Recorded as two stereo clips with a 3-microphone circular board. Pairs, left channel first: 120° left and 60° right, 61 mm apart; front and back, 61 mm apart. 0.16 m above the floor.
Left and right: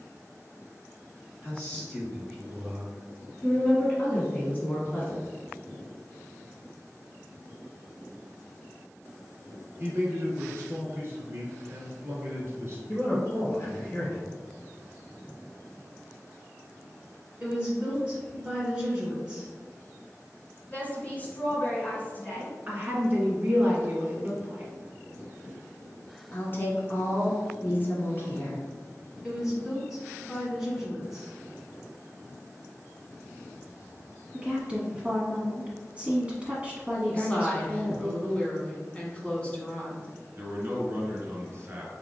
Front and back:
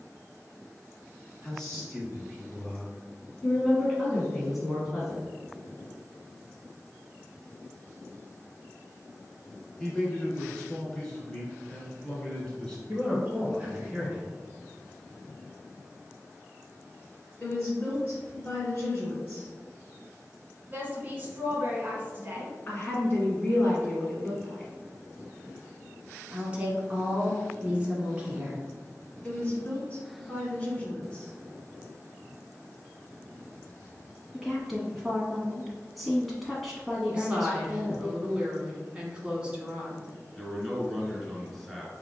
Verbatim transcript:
How stupid people are. He remembered other things more pleasant. He picked it up with a small piece of meat and flung it into the soup. He wrote a poem, I could hear it. It was built by the Jesuits. There's to be strawberry ice today. I hadn't any real idea what it looked like. I'll take all reasonable care. It was built by the Jesuits. The captain, for a moment, seemed touched by the earnest sighed a little wearily and closed her eyes. There were no runners on the sap.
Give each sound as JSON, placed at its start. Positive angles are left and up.
{"t": 1.4, "sound": "a man speaking", "azimuth_deg": 70, "distance_m": 1.7}
{"t": 3.4, "sound": "a woman speaking", "azimuth_deg": 95, "distance_m": 1.4}
{"t": 9.8, "sound": "a man speaking", "azimuth_deg": -75, "distance_m": 1.6}
{"t": 12.9, "sound": "a man speaking", "azimuth_deg": 120, "distance_m": 1.5}
{"t": 17.4, "sound": "a woman speaking", "azimuth_deg": 15, "distance_m": 1.4}
{"t": 20.7, "sound": "a woman speaking", "azimuth_deg": 155, "distance_m": 1.3}
{"t": 22.7, "sound": "a woman speaking", "azimuth_deg": -30, "distance_m": 1.5}
{"t": 26.3, "sound": "a woman speaking", "azimuth_deg": 125, "distance_m": 1.2}
{"t": 29.2, "sound": "a woman speaking", "azimuth_deg": 15, "distance_m": 1.1}
{"t": 34.3, "sound": "a woman speaking", "azimuth_deg": -90, "distance_m": 1.0}
{"t": 37.1, "sound": "a woman speaking", "azimuth_deg": 140, "distance_m": 1.1}
{"t": 40.4, "sound": "a man speaking", "azimuth_deg": -90, "distance_m": 1.5}